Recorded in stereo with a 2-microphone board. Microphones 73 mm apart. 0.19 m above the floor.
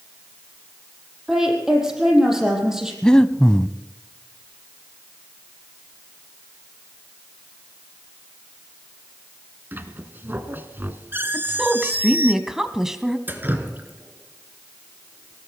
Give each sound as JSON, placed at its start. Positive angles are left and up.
{"t": 1.3, "sound": "a woman speaking", "side_deg": -5, "distance_m": 6.0}
{"t": 3.0, "sound": "breathing", "side_deg": 10, "distance_m": 0.7}
{"t": 9.7, "sound": "a squeak", "side_deg": -30, "distance_m": 1.7}
{"t": 11.3, "sound": "a woman speaking", "side_deg": -5, "distance_m": 1.0}
{"t": 13.3, "sound": "dripping", "side_deg": -25, "distance_m": 2.5}